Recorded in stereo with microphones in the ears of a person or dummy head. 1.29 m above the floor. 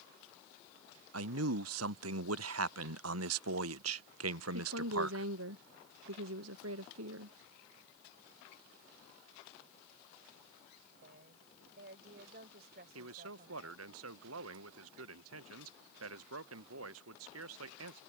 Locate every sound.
1.1 s a man speaking: 80° right
4.5 s a woman speaking: 75° right (ahead or behind)
11.0 s a woman speaking: 55° right (ahead or behind)
12.9 s a man speaking: 85° right